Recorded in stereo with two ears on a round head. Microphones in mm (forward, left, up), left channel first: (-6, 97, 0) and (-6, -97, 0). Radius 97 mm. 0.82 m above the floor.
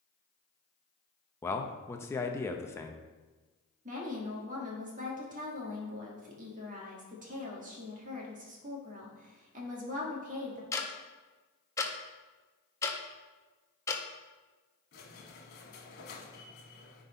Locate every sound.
1.4 s a man speaking: 10° left (ahead or behind), 0.6 m
3.9 s a woman speaking: 35° right (ahead or behind), 1.7 m
10.7 s ticking: 15° left (ahead or behind), 0.6 m
14.9 s a squeak: 45° left (ahead or behind), 1.2 m